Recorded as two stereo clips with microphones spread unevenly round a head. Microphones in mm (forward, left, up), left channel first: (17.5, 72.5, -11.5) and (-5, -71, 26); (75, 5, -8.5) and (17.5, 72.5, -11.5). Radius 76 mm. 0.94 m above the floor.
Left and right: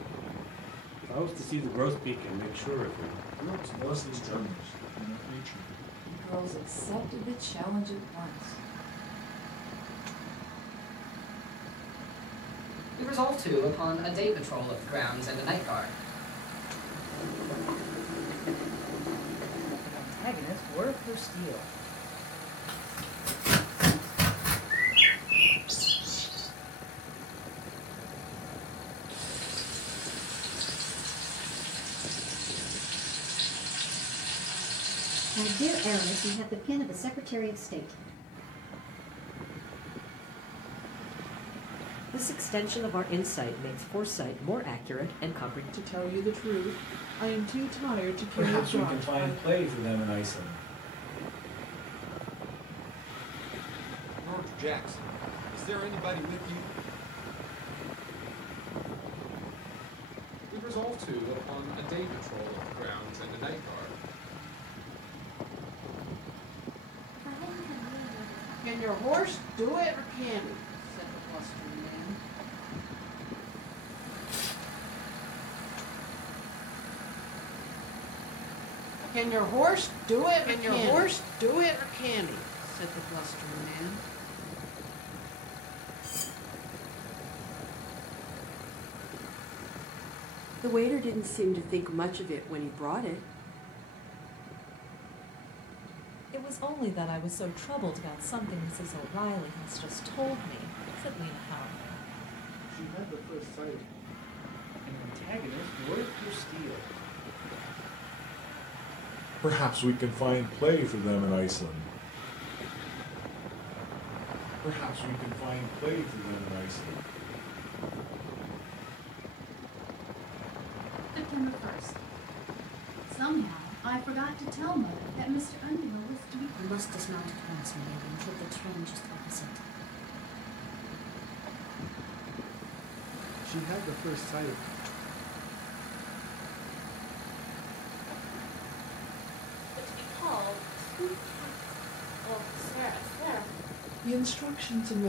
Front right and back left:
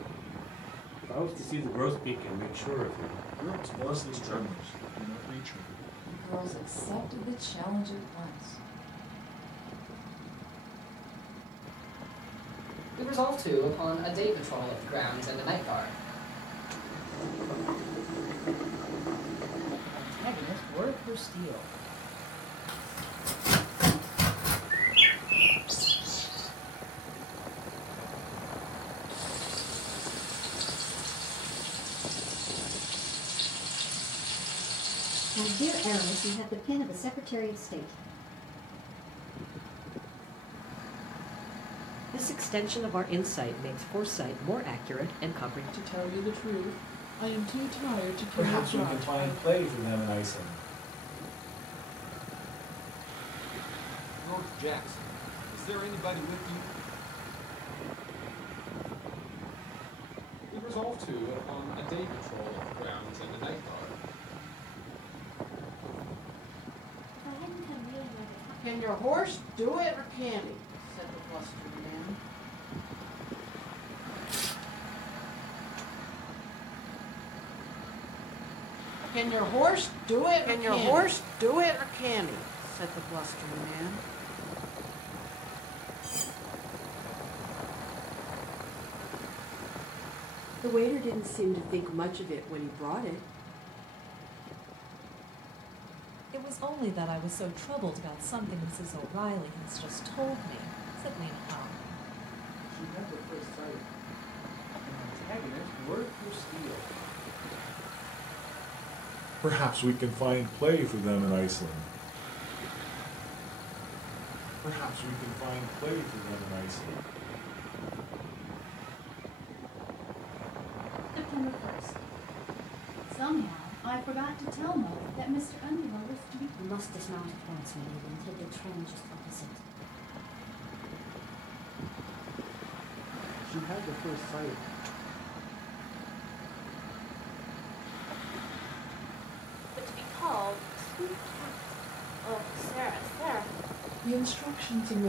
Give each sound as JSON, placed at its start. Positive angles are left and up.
{"t": 1.0, "sound": "a man speaking", "azimuth_deg": -90, "distance_m": 1.0}
{"t": 3.4, "sound": "a man speaking", "azimuth_deg": 50, "distance_m": 1.6}
{"t": 6.0, "sound": "a woman speaking", "azimuth_deg": -15, "distance_m": 1.2}
{"t": 13.0, "sound": "a man speaking", "azimuth_deg": -5, "distance_m": 2.0}
{"t": 16.7, "sound": "boiling", "azimuth_deg": 0, "distance_m": 1.1}
{"t": 19.9, "sound": "a man speaking", "azimuth_deg": 130, "distance_m": 0.6}
{"t": 22.7, "sound": "tearing paper", "azimuth_deg": -20, "distance_m": 1.8}
{"t": 24.7, "sound": "a bird", "azimuth_deg": -50, "distance_m": 1.1}
{"t": 29.1, "sound": "frying", "azimuth_deg": -25, "distance_m": 1.6}
{"t": 35.4, "sound": "a woman speaking", "azimuth_deg": -30, "distance_m": 1.3}
{"t": 42.1, "sound": "a man speaking", "azimuth_deg": 70, "distance_m": 0.5}
{"t": 45.7, "sound": "a woman speaking", "azimuth_deg": -20, "distance_m": 1.1}
{"t": 48.4, "sound": "a man speaking", "azimuth_deg": 5, "distance_m": 2.0}
{"t": 54.2, "sound": "a man speaking", "azimuth_deg": -40, "distance_m": 0.6}
{"t": 60.5, "sound": "a man speaking", "azimuth_deg": -70, "distance_m": 1.3}
{"t": 67.2, "sound": "a woman speaking", "azimuth_deg": -35, "distance_m": 1.3}
{"t": 68.6, "sound": "a woman speaking", "azimuth_deg": -20, "distance_m": 1.1}
{"t": 74.3, "sound": "tearing paper", "azimuth_deg": 40, "distance_m": 0.8}
{"t": 79.1, "sound": "a woman speaking", "azimuth_deg": -30, "distance_m": 0.8}
{"t": 80.5, "sound": "a woman speaking", "azimuth_deg": 65, "distance_m": 0.5}
{"t": 86.0, "sound": "cutlery clinking", "azimuth_deg": 50, "distance_m": 0.7}
{"t": 90.6, "sound": "a woman speaking", "azimuth_deg": 175, "distance_m": 0.5}
{"t": 96.3, "sound": "a woman speaking", "azimuth_deg": 125, "distance_m": 0.5}
{"t": 102.7, "sound": "a man speaking", "azimuth_deg": -20, "distance_m": 1.2}
{"t": 104.9, "sound": "a man speaking", "azimuth_deg": -95, "distance_m": 0.7}
{"t": 109.4, "sound": "a man speaking", "azimuth_deg": 100, "distance_m": 0.6}
{"t": 114.6, "sound": "a man speaking", "azimuth_deg": 10, "distance_m": 1.7}
{"t": 121.2, "sound": "a woman speaking", "azimuth_deg": -80, "distance_m": 1.6}
{"t": 126.6, "sound": "a woman speaking", "azimuth_deg": -130, "distance_m": 0.7}
{"t": 133.4, "sound": "a man speaking", "azimuth_deg": -135, "distance_m": 0.5}
{"t": 139.8, "sound": "a woman speaking", "azimuth_deg": 30, "distance_m": 1.2}
{"t": 144.0, "sound": "a woman speaking", "azimuth_deg": 100, "distance_m": 0.8}